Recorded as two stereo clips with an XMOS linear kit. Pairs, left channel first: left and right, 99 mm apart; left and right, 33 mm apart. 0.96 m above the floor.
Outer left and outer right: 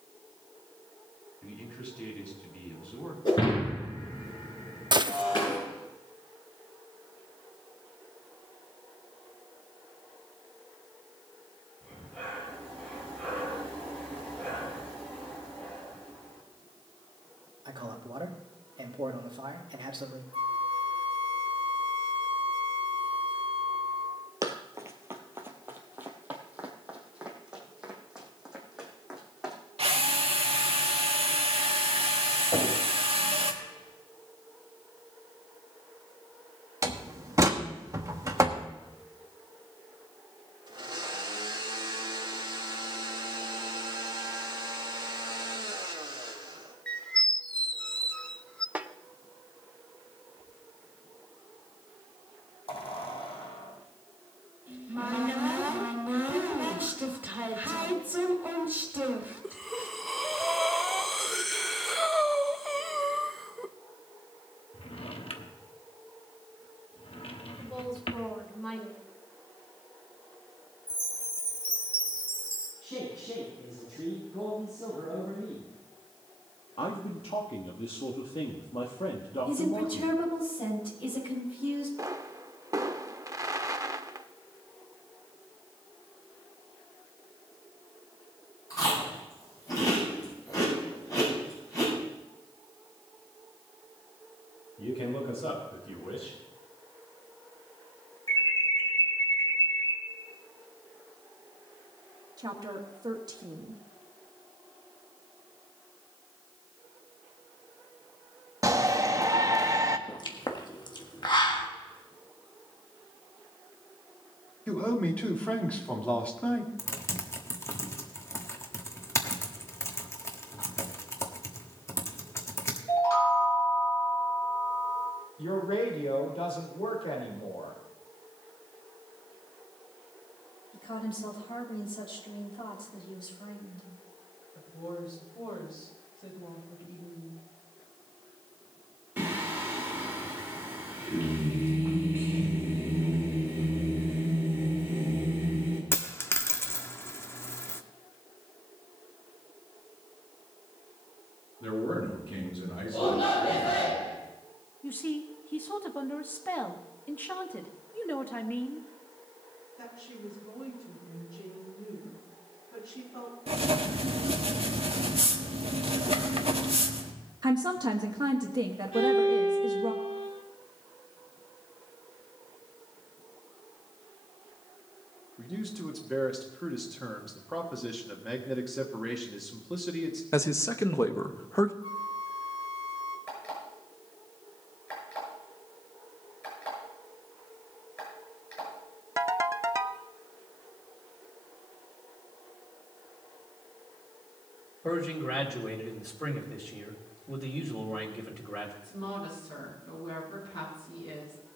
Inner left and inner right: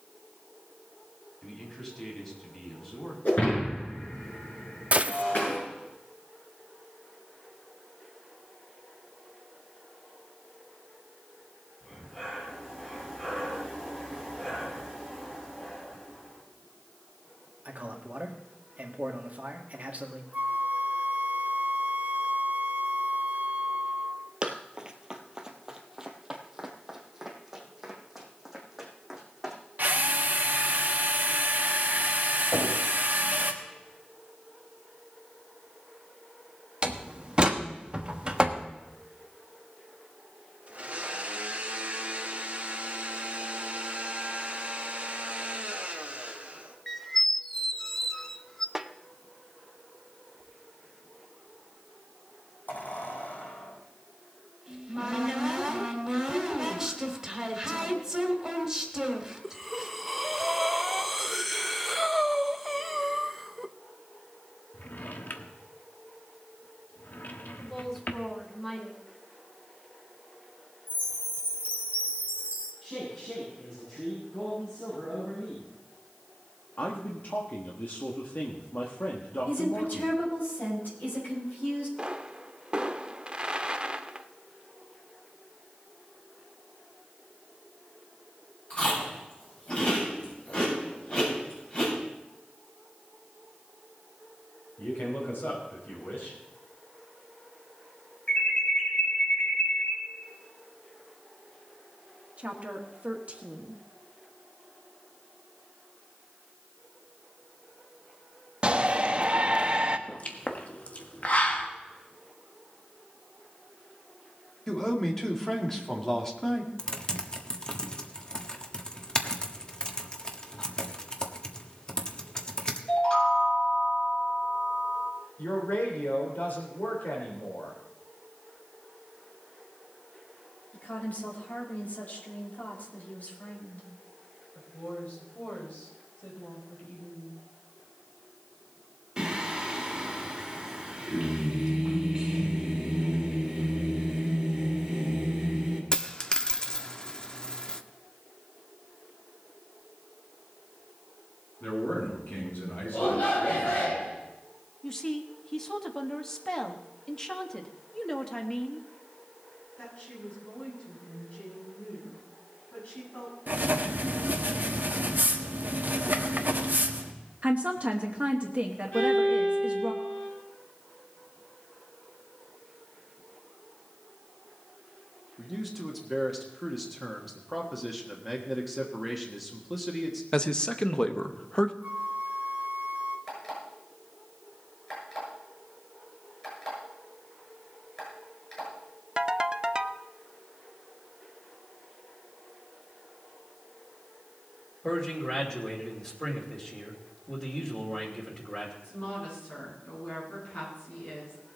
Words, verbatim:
To be interested is to be absorbed. I call up water and pour it on the fire and absolutely Stift halt, Heizung und Stift. Balls broad, minor. Shake, shake, is the tree, gold and silver over me. I've been talking of this sort of thing with my friend, Doctor His imperturbable Martin. Scent is a confused... You can look us up if you wish. Chapter thirteen. You owe me two francs from last night. Your radio doesn't work anymore. He caught himself harboring such strange thoughts that he was frightened. But wars, wars, said Walford evenly. There were no kings in Iceland. You see, he's sort of under a spell, enchanted. You know what I mean. That she was going to him, Jane knew, but she felt... I'm sometimes inclined to think that whatever is, is wrong. Reduced to its barest, crudest terms, the proposition of magnetic separation is simplicity. It's as his second flavor, her... Pershing graduated in the spring of this year, with the usual rank given to graduates. It's modest, sir, but wherever Patsy is,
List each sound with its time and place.
1.4 s a man speaking: 15° left (ahead or behind), 5.5 m
3.2 s breaking glass: 50° left (ahead or behind), 7 m
4.9 s a gunshot: 50° right (ahead or behind), 0.5 m
11.8 s breathing: 15° left (ahead or behind), 4.5 m
17.6 s a man speaking: 55° right (ahead or behind), 2 m
20.3 s a flute: 65° right (ahead or behind), 0.7 m
24.4 s running footsteps: 30° right (ahead or behind), 1.4 m; by 29.5 s 5° right (ahead or behind), 3.5 m
29.8 s a drill: 80° right, 1.2 m
32.5 s knocking: 65° left (ahead or behind), 5 m
36.8 s a door slam: 30° right (ahead or behind), 1.2 m
40.7 s a blender: 50° right (ahead or behind), 1.5 m
46.9 s a squeak: 10° left (ahead or behind), 0.6 m
48.8 s a snare drum: 15° right (ahead or behind), 0.5 m
50.4 s a squeak: 70° left (ahead or behind), 3 m
54.7 s a cupboard door: 20° right (ahead or behind), 1.9 m
59.4 s breathing: centre (ahead or behind), 0.6 m
64.7 s a drawer: 75° left (ahead or behind), 0.9 m
67.6 s a woman speaking: 20° left (ahead or behind), 2.5 m
70.9 s a chime: 70° left (ahead or behind), 2 m
72.8 s a man speaking: 30° left (ahead or behind), 7 m
76.8 s a man speaking: 70° left (ahead or behind), 1.4 m
79.5 s a woman speaking: 60° left (ahead or behind), 7 m
82.0 s a pop: 35° right (ahead or behind), 0.7 m
88.7 s chewing: 35° left (ahead or behind), 7.5 m
94.8 s a man speaking: 75° left (ahead or behind), 4.5 m
98.3 s an alarm: 40° left (ahead or behind), 5 m
102.4 s a woman speaking: 45° right (ahead or behind), 1.7 m
108.6 s a shout: 35° right (ahead or behind), 1.0 m
110.1 s a pop: 50° left (ahead or behind), 1.4 m
114.7 s a man speaking: 15° left (ahead or behind), 2 m
116.8 s typing on a keyboard: 30° left (ahead or behind), 1.2 m
122.9 s a chime: 35° left (ahead or behind), 4 m
125.4 s a man speaking: 80° left, 3.5 m
130.7 s a woman speaking: 55° left (ahead or behind), 3 m
134.6 s a woman speaking: 50° left (ahead or behind), 5 m
139.2 s singing: 20° right (ahead or behind), 3 m
145.9 s a dropped coin: 25° left (ahead or behind), 0.7 m
151.6 s a man speaking: 60° left (ahead or behind), 8 m
152.9 s a shout: 75° left (ahead or behind), 4.5 m
154.8 s a woman speaking: 20° left (ahead or behind), 1.3 m
159.8 s a woman speaking: 45° left (ahead or behind), 8 m
163.5 s writing: 80° right, 1.2 m
167.4 s a woman speaking: 45° right (ahead or behind), 1.0 m
168.9 s a violin: 60° left (ahead or behind), 7.5 m
175.4 s a man speaking: centre (ahead or behind), 1.3 m
180.3 s a man speaking: 30° left (ahead or behind), 0.9 m
181.8 s a flute: 60° right (ahead or behind), 1.0 m
183.3 s an alarm clock: 20° left (ahead or behind), 7.5 m
189.2 s a ringtone: 30° right (ahead or behind), 0.5 m
194.8 s a man speaking: 30° left (ahead or behind), 2.5 m
198.8 s a woman speaking: 50° left (ahead or behind), 8.5 m